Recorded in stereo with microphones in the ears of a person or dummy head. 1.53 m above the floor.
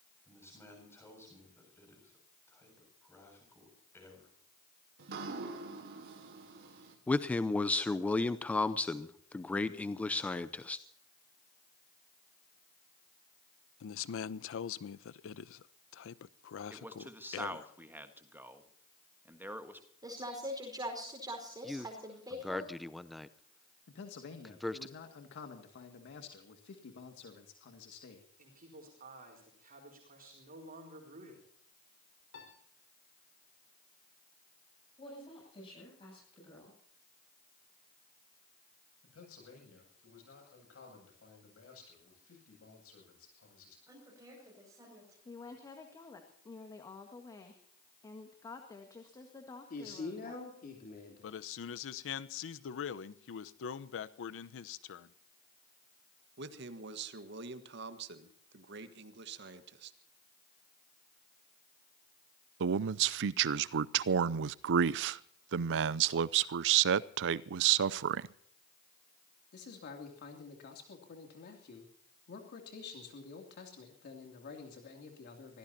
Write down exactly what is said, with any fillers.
And this man tells me that it is a typographical error. With him was Sir William Thomson, the great English scientist. And this man tells me that it is a typographical error. It was to the error. south we had to go, and there it was. This message addressed to justice Youth has been faithful. On guard duty one night. In Pennsylvania, Conversed it was not uncommon to find a master with fifty bondservants on his estate. In people's eyes, the cabbage question no longer brooded. What is that, Fisher? Asked the girl. In Pennsylvania, it was not uncommon to find a master with fifty bondservants on his estate. Unprepared for this sudden attack, he went at a gallop nearly all the way, and got there just as the doctor. You see now? He demanded. But as soon as his hand seized the railing, he was thrown backward in his turn. With him was Sir William Thomson, the great English scientist. The woman's features were torn with grief. The man's lips were set tight with suffering. This is why we find in the Gospel according to Matthew more quotations from the Old Testament than in the writings of any of the other evangelists.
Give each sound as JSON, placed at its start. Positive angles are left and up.
{"t": 0.2, "sound": "a man speaking", "side_deg": 15, "distance_m": 7.0}
{"t": 5.0, "sound": "dripping", "side_deg": -60, "distance_m": 1.8}
{"t": 7.1, "sound": "a man speaking", "side_deg": 10, "distance_m": 0.6}
{"t": 13.8, "sound": "a man speaking", "side_deg": 75, "distance_m": 0.7}
{"t": 16.7, "sound": "a man speaking", "side_deg": -10, "distance_m": 1.5}
{"t": 20.0, "sound": "a woman speaking", "side_deg": -20, "distance_m": 4.5}
{"t": 21.6, "sound": "a man speaking", "side_deg": 0, "distance_m": 0.7}
{"t": 23.9, "sound": "a man speaking", "side_deg": 70, "distance_m": 2.0}
{"t": 28.4, "sound": "a man speaking", "side_deg": -45, "distance_m": 4.5}
{"t": 32.3, "sound": "a piano", "side_deg": 85, "distance_m": 5.0}
{"t": 35.0, "sound": "a woman speaking", "side_deg": 30, "distance_m": 9.0}
{"t": 39.0, "sound": "a man speaking", "side_deg": 90, "distance_m": 8.0}
{"t": 43.9, "sound": "a woman speaking", "side_deg": -20, "distance_m": 6.5}
{"t": 45.2, "sound": "a woman speaking", "side_deg": 25, "distance_m": 1.7}
{"t": 49.7, "sound": "a man speaking", "side_deg": 50, "distance_m": 3.5}
{"t": 51.2, "sound": "a man speaking", "side_deg": 75, "distance_m": 0.9}
{"t": 56.4, "sound": "a man speaking", "side_deg": -70, "distance_m": 1.5}
{"t": 62.6, "sound": "a man speaking", "side_deg": -65, "distance_m": 0.5}
{"t": 69.5, "sound": "a man speaking", "side_deg": 60, "distance_m": 2.5}